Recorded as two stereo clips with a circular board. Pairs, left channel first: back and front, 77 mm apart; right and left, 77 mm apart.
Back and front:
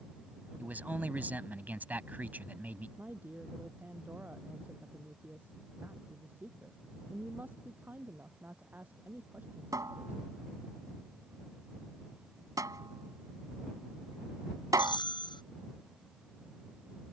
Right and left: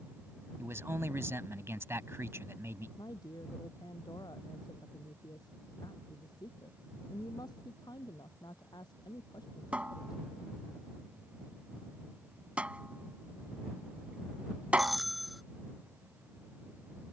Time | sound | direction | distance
0.6 | a man speaking | 55° left | ?
3.0 | a woman speaking | 65° right | ?
9.7 | a cupboard door | 20° left | ?
14.8 | a doorbell | straight behind | ?